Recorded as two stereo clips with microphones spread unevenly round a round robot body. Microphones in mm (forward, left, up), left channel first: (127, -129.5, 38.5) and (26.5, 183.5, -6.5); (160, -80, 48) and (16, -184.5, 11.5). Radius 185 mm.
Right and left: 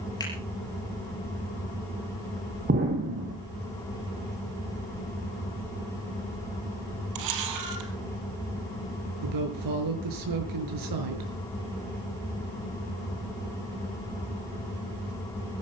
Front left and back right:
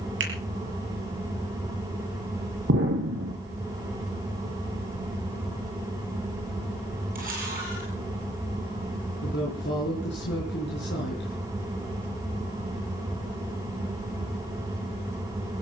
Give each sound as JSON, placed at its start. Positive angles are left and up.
{"t": 0.2, "sound": "a finger snap", "azimuth_deg": -155, "distance_m": 5.0}
{"t": 2.7, "sound": "an explosion", "azimuth_deg": 175, "distance_m": 2.5}
{"t": 7.2, "sound": "a camera shutter", "azimuth_deg": 150, "distance_m": 2.5}
{"t": 9.2, "sound": "a woman speaking", "azimuth_deg": 90, "distance_m": 5.5}